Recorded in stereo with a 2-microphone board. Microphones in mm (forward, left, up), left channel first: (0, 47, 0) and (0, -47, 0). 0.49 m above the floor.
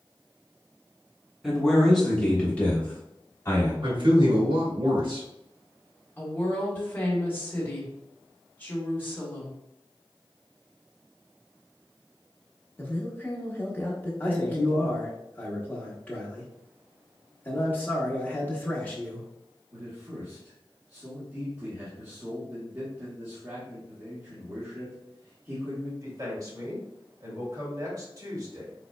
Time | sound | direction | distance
1.4 | a man speaking | 5° right (ahead or behind) | 1.5 m
3.8 | a man speaking | 60° right (ahead or behind) | 1.6 m
6.2 | a woman speaking | 20° left (ahead or behind) | 1.6 m
12.8 | a woman speaking | 20° left (ahead or behind) | 1.1 m
14.2 | a man speaking | 20° left (ahead or behind) | 1.0 m
19.7 | a man speaking | 25° right (ahead or behind) | 1.3 m
26.0 | a man speaking | 40° right (ahead or behind) | 1.7 m